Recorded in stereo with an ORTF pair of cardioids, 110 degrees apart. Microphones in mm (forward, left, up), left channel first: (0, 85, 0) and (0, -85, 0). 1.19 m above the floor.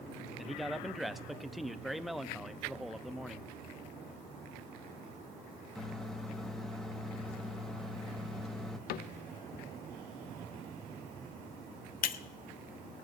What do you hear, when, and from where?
0.4 s a man speaking: straight ahead, 1.1 m
5.8 s a microwave: 5° left, 1.0 m
8.9 s a cupboard door: 65° left, 0.7 m
12.0 s breaking glass: 60° left, 0.9 m